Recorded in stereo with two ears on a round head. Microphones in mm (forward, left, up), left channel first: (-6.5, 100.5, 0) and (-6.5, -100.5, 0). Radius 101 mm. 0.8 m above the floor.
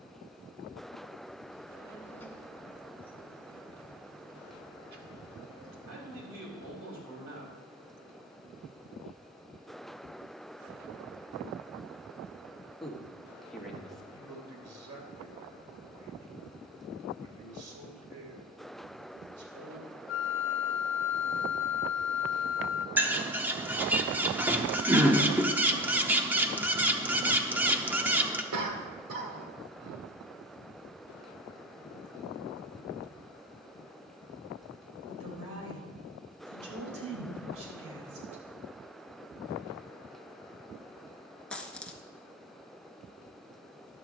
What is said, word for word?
I believe we have almost run out. Ooh, here it is. Not exactly. When you slow down, it's The ride, the jolting, she gasped.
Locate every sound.
1.5 s a child speaking: 20° left (ahead or behind), 1.6 m; by 5.8 s 60° right (ahead or behind), 1.9 m
5.9 s a man speaking: 80° right, 4.5 m
12.8 s a man speaking: centre (ahead or behind), 1.5 m
14.1 s a man speaking: 70° right (ahead or behind), 3 m
20.1 s a flute: 55° left (ahead or behind), 0.6 m
23.0 s a bird: 10° right (ahead or behind), 0.7 m
28.5 s a cough: 70° right (ahead or behind), 2 m
35.1 s a woman speaking: 65° right (ahead or behind), 4 m
41.5 s a dropped coin: 5° left (ahead or behind), 0.9 m